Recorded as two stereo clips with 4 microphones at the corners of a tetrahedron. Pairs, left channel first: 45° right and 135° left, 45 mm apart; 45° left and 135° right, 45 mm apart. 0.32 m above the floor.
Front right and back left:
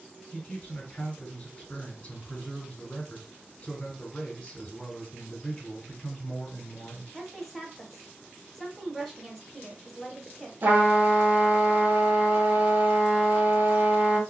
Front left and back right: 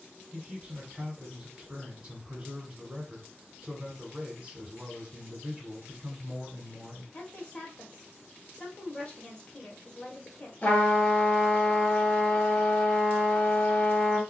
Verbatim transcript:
He keeps an account of his experience and preserves the record so that the race, as well as the individual, becomes more and more... Can't they stop us? Something brushed against Peter. His leg at the tip.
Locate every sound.
0.3 s a man speaking: 95° right, 1.7 m
7.1 s a woman speaking: 35° left, 1.1 m
10.6 s a trumpet: 100° left, 1.3 m